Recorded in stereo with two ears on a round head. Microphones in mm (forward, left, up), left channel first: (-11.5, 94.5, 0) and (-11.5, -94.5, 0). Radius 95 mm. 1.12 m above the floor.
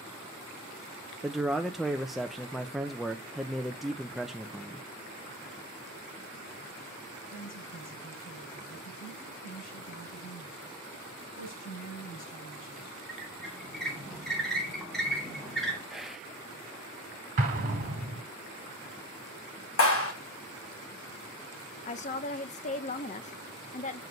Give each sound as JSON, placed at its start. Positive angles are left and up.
{"t": 1.2, "sound": "a man speaking", "side_deg": 0, "distance_m": 0.6}
{"t": 7.3, "sound": "a woman speaking", "side_deg": 40, "distance_m": 6.0}
{"t": 13.1, "sound": "a squeak", "side_deg": 5, "distance_m": 2.5}
{"t": 15.9, "sound": "whispering", "side_deg": -5, "distance_m": 0.7}
{"t": 17.4, "sound": "an explosion", "side_deg": -40, "distance_m": 2.0}
{"t": 19.8, "sound": "a clap", "side_deg": 70, "distance_m": 6.0}
{"t": 21.9, "sound": "a woman speaking", "side_deg": 35, "distance_m": 0.8}